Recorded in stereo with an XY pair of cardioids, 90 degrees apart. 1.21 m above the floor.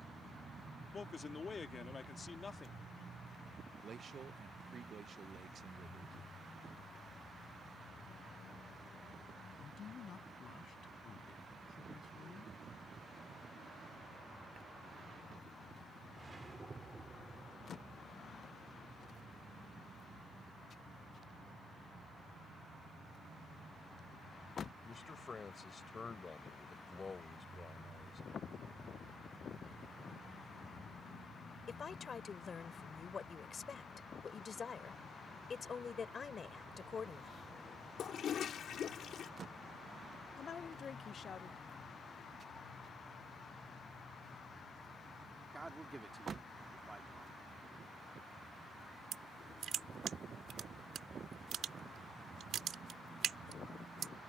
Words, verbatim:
Smoke is in the way again, and I can see nothing. Glacial and pre-glacial lakes and rivers. Do you not blush to open this room? Mister Francis turned on me with a glow in his brown eyes. If I try to learn from you what you expect, what you desire, it's only that I may act accordingly. Allow me to drink, he shouted. God will give it to you, replied John.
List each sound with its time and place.
0.9 s a man speaking: 35° left
3.8 s a man speaking: 55° right
9.6 s a man speaking: 55° left
16.1 s a whoosh: 35° right
24.9 s a man speaking: 35° left
31.7 s a woman speaking: 45° left
38.0 s a toilet flushing: 70° left
40.4 s a woman speaking: 50° left
45.5 s a man speaking: 20° right
49.1 s crushing: 70° right